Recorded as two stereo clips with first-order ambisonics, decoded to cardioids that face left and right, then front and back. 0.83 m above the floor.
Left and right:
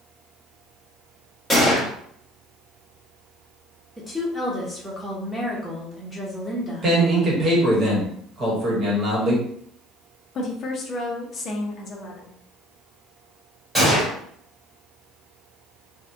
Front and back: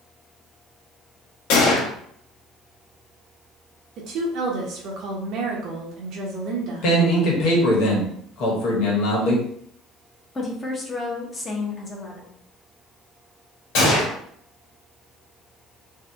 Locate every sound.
1.5 s a gunshot: 5° left, 0.9 m
4.0 s a woman speaking: straight behind, 0.7 m
6.8 s a man speaking: 30° right, 1.1 m
10.3 s a woman speaking: 60° left, 0.5 m
13.8 s a gunshot: 5° right, 1.6 m